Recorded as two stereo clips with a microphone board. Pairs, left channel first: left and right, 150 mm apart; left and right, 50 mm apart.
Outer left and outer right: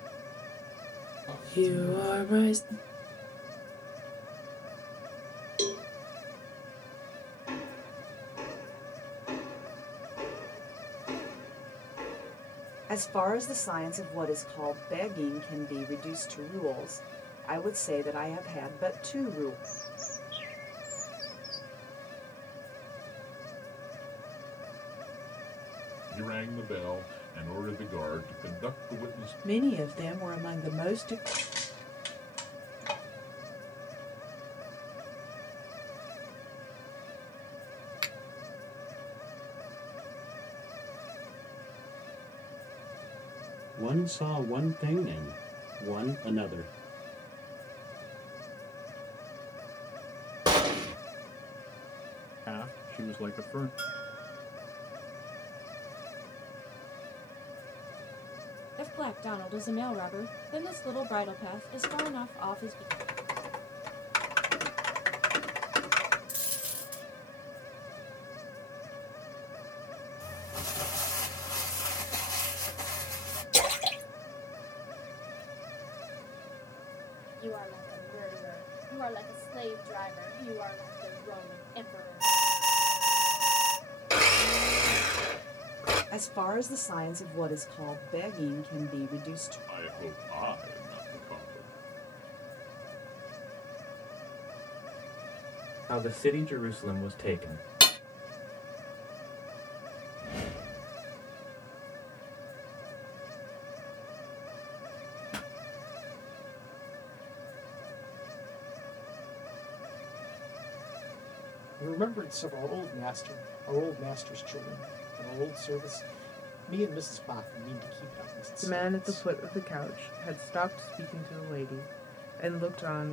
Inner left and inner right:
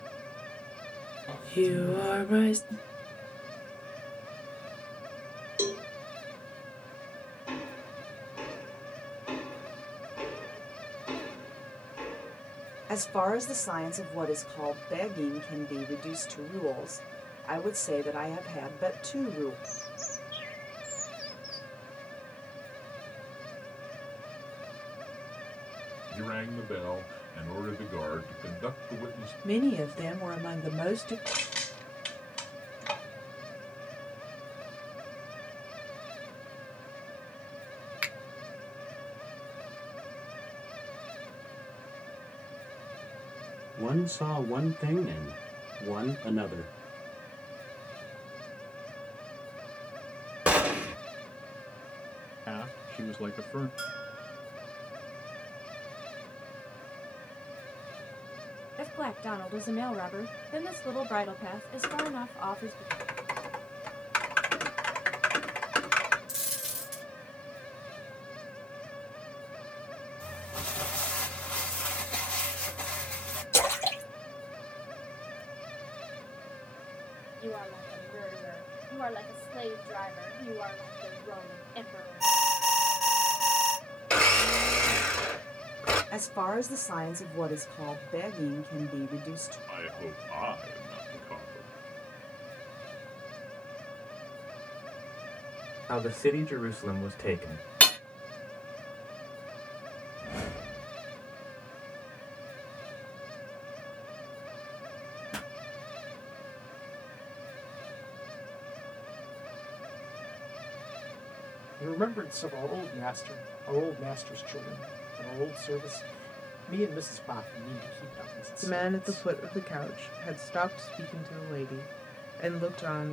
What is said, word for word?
You are my... As far as the science of what is called begging can be reduced to rules, I would say that I have had but two rules. He rang the bell and ordered the guard to conduct the witness. Many of them were among the most... One saw one thing and one another. Half, she was like a fern. If Black Donald was a mail robber, then this little bridle path is far enough off his... You are like a murderer. You are like a slave driver. You are like the Roman emperor. As far as the science of what is called begging can be reduced to... I hope I am not the culprit. How the city Jerusalem was taken. The remembrance of our old master, our old master's children, and our old service, me and Missus Bachman need to keep up. The man at the foot of the couch had stopped speaking to the lady and looked on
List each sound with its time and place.
1.3 s singing: 25° left (ahead or behind), 0.7 m
2.7 s a snare drum: 15° right (ahead or behind), 0.6 m
5.6 s a cowbell: 55° right (ahead or behind), 0.6 m
7.5 s ticking: 20° left (ahead or behind), 1.2 m
12.9 s a woman speaking: 10° left (ahead or behind), 1.3 m
19.6 s a bird: 75° left (ahead or behind), 1.1 m
26.1 s a man speaking: 5° right (ahead or behind), 1.2 m
29.4 s a woman speaking: centre (ahead or behind), 1.2 m
31.2 s crushing: 15° left (ahead or behind), 1.5 m
38.0 s a finger snap: 30° right (ahead or behind), 0.5 m
43.8 s a man speaking: 45° right (ahead or behind), 0.7 m
50.5 s a gunshot: 30° right (ahead or behind), 1.1 m
52.5 s a man speaking: 15° left (ahead or behind), 0.5 m
53.8 s a bell: 10° right (ahead or behind), 1.1 m
58.8 s a woman speaking: 35° left (ahead or behind), 0.8 m
61.8 s typing on a keyboard: 25° left (ahead or behind), 1.6 m
66.3 s a dropped coin: 10° right (ahead or behind), 1.2 m
70.2 s crumpling: 25° left (ahead or behind), 1.0 m
73.5 s a splash: 55° left (ahead or behind), 1.3 m
77.4 s a woman speaking: 25° left (ahead or behind), 1.7 m
82.2 s an alarm: centre (ahead or behind), 1.1 m
84.1 s a blender: 20° left (ahead or behind), 1.6 m
86.1 s a woman speaking: 35° left (ahead or behind), 1.2 m
89.7 s a man speaking: 30° right (ahead or behind), 0.7 m
95.9 s a man speaking: 45° left (ahead or behind), 1.5 m
97.8 s hammering: 30° left (ahead or behind), 0.7 m
100.2 s a whoosh: 55° left (ahead or behind), 1.7 m
105.3 s a pop: 5° right (ahead or behind), 0.8 m
111.8 s a man speaking: 45° left (ahead or behind), 1.4 m
118.6 s a woman speaking: 10° left (ahead or behind), 0.6 m